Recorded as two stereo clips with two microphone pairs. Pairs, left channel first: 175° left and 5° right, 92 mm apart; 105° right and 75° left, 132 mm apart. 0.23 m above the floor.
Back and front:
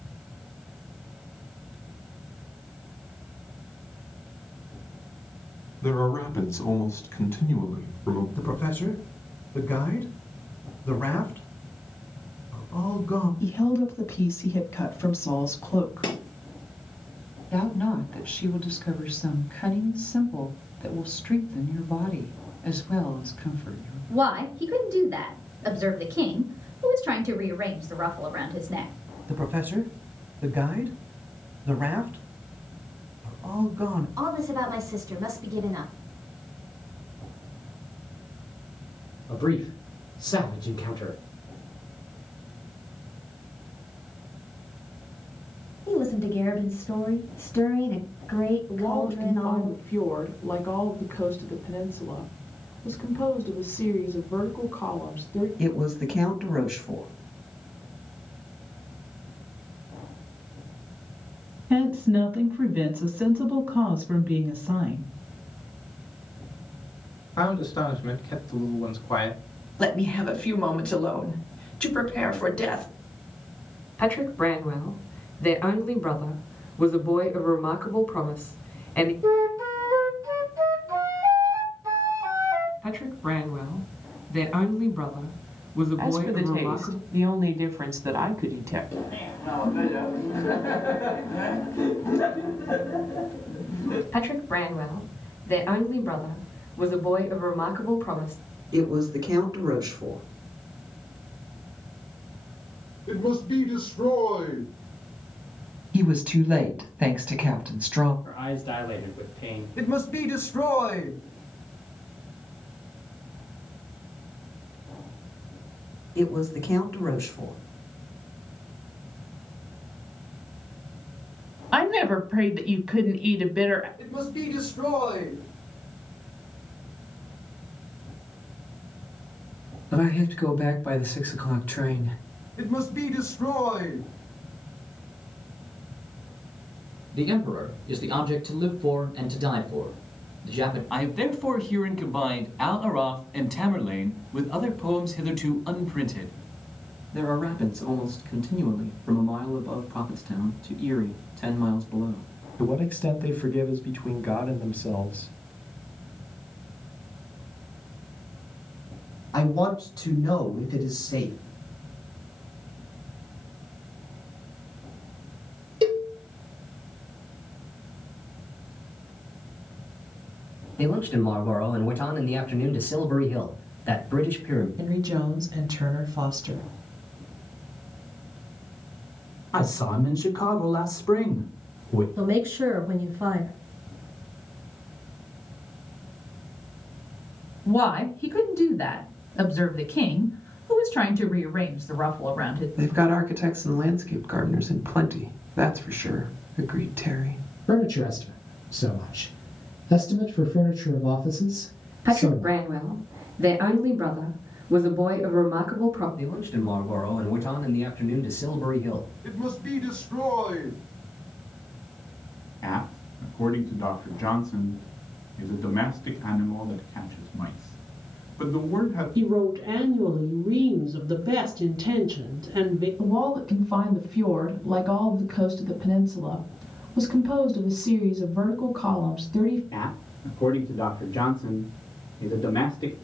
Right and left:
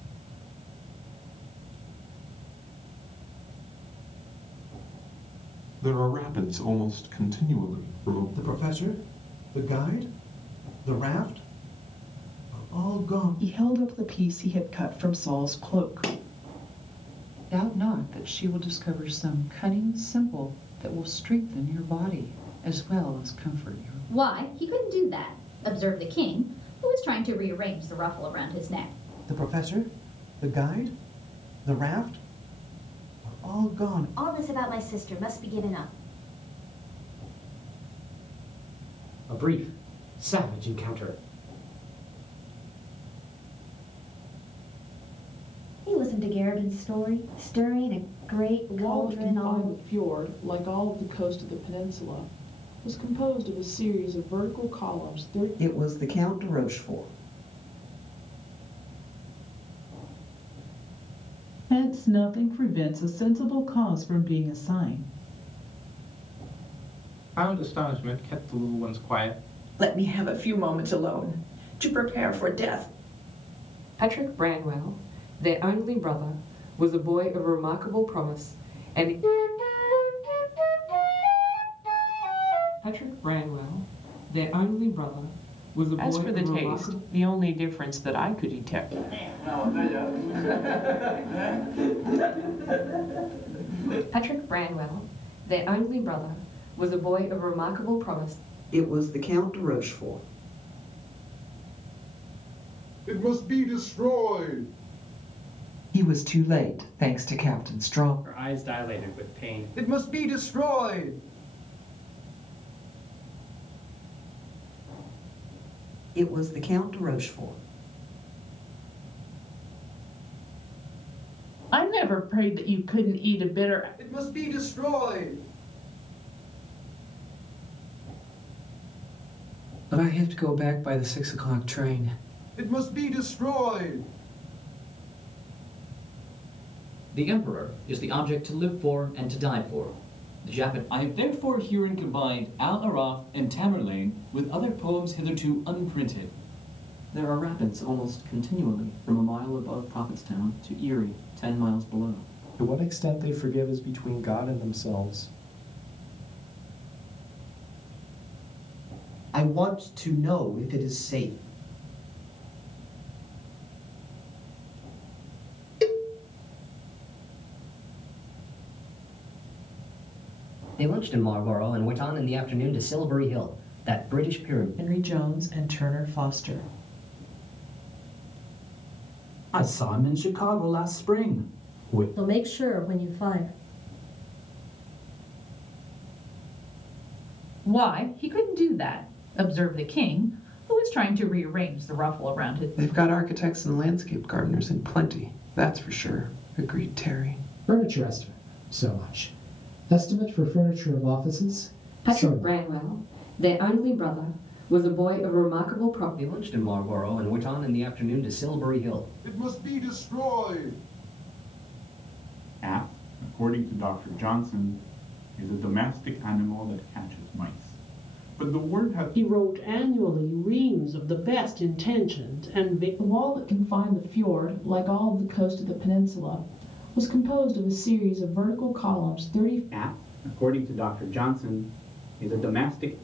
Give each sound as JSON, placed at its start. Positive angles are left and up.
{"t": 5.8, "sound": "a man speaking", "azimuth_deg": 125, "distance_m": 1.5}
{"t": 8.3, "sound": "a man speaking", "azimuth_deg": -120, "distance_m": 1.6}
{"t": 13.4, "sound": "a woman speaking", "azimuth_deg": 145, "distance_m": 1.2}
{"t": 16.0, "sound": "chopping", "azimuth_deg": 170, "distance_m": 3.5}
{"t": 17.5, "sound": "a woman speaking", "azimuth_deg": 135, "distance_m": 1.0}
{"t": 24.1, "sound": "a woman speaking", "azimuth_deg": -55, "distance_m": 2.5}
{"t": 29.3, "sound": "a man speaking", "azimuth_deg": 45, "distance_m": 1.2}
{"t": 34.2, "sound": "a woman speaking", "azimuth_deg": -40, "distance_m": 2.0}
{"t": 39.3, "sound": "a man speaking", "azimuth_deg": 150, "distance_m": 2.5}
{"t": 45.9, "sound": "a woman speaking", "azimuth_deg": -170, "distance_m": 1.4}
{"t": 48.7, "sound": "a woman speaking", "azimuth_deg": -125, "distance_m": 1.3}
{"t": 55.6, "sound": "a woman speaking", "azimuth_deg": -85, "distance_m": 1.0}
{"t": 61.7, "sound": "a woman speaking", "azimuth_deg": -60, "distance_m": 1.5}
{"t": 67.4, "sound": "a man speaking", "azimuth_deg": 170, "distance_m": 1.9}
{"t": 69.8, "sound": "a man speaking", "azimuth_deg": 115, "distance_m": 1.6}
{"t": 74.0, "sound": "a woman speaking", "azimuth_deg": 115, "distance_m": 1.4}
{"t": 79.2, "sound": "a flute", "azimuth_deg": -55, "distance_m": 1.0}
{"t": 82.8, "sound": "a woman speaking", "azimuth_deg": -95, "distance_m": 2.0}
{"t": 86.0, "sound": "a woman speaking", "azimuth_deg": -15, "distance_m": 1.1}
{"t": 88.9, "sound": "laughter", "azimuth_deg": 155, "distance_m": 1.1}
{"t": 94.1, "sound": "a woman speaking", "azimuth_deg": -150, "distance_m": 1.8}
{"t": 98.7, "sound": "a woman speaking", "azimuth_deg": -35, "distance_m": 2.0}
{"t": 103.1, "sound": "a man speaking", "azimuth_deg": 160, "distance_m": 3.5}
{"t": 105.9, "sound": "a woman speaking", "azimuth_deg": -60, "distance_m": 1.0}
{"t": 108.2, "sound": "a man speaking", "azimuth_deg": 160, "distance_m": 3.5}
{"t": 109.8, "sound": "a man speaking", "azimuth_deg": -175, "distance_m": 1.0}
{"t": 116.2, "sound": "a woman speaking", "azimuth_deg": 155, "distance_m": 1.8}
{"t": 121.7, "sound": "a woman speaking", "azimuth_deg": -80, "distance_m": 1.1}
{"t": 124.0, "sound": "a man speaking", "azimuth_deg": 170, "distance_m": 4.0}
{"t": 129.9, "sound": "a man speaking", "azimuth_deg": 145, "distance_m": 1.3}
{"t": 132.6, "sound": "a man speaking", "azimuth_deg": 170, "distance_m": 1.3}
{"t": 137.1, "sound": "a man speaking", "azimuth_deg": -10, "distance_m": 2.5}
{"t": 140.9, "sound": "a man speaking", "azimuth_deg": -95, "distance_m": 1.3}
{"t": 147.1, "sound": "a man speaking", "azimuth_deg": -110, "distance_m": 1.3}
{"t": 152.6, "sound": "a man speaking", "azimuth_deg": -130, "distance_m": 1.0}
{"t": 159.3, "sound": "a man speaking", "azimuth_deg": 165, "distance_m": 1.5}
{"t": 165.8, "sound": "a cowbell", "azimuth_deg": -15, "distance_m": 1.7}
{"t": 170.8, "sound": "a man speaking", "azimuth_deg": -165, "distance_m": 1.5}
{"t": 174.8, "sound": "a woman speaking", "azimuth_deg": 5, "distance_m": 1.5}
{"t": 179.5, "sound": "a man speaking", "azimuth_deg": -160, "distance_m": 1.7}
{"t": 182.2, "sound": "a woman speaking", "azimuth_deg": -55, "distance_m": 1.7}
{"t": 187.7, "sound": "a woman speaking", "azimuth_deg": -175, "distance_m": 1.6}
{"t": 192.8, "sound": "a woman speaking", "azimuth_deg": -30, "distance_m": 1.1}
{"t": 197.7, "sound": "a man speaking", "azimuth_deg": 130, "distance_m": 2.5}
{"t": 202.1, "sound": "a woman speaking", "azimuth_deg": -60, "distance_m": 3.0}
{"t": 206.2, "sound": "a man speaking", "azimuth_deg": 180, "distance_m": 1.1}
{"t": 209.2, "sound": "a man speaking", "azimuth_deg": -115, "distance_m": 1.9}
{"t": 212.6, "sound": "a man speaking", "azimuth_deg": -170, "distance_m": 1.8}
{"t": 219.2, "sound": "a woman speaking", "azimuth_deg": -5, "distance_m": 1.8}
{"t": 223.0, "sound": "a woman speaking", "azimuth_deg": -85, "distance_m": 2.0}
{"t": 229.7, "sound": "a man speaking", "azimuth_deg": 160, "distance_m": 3.0}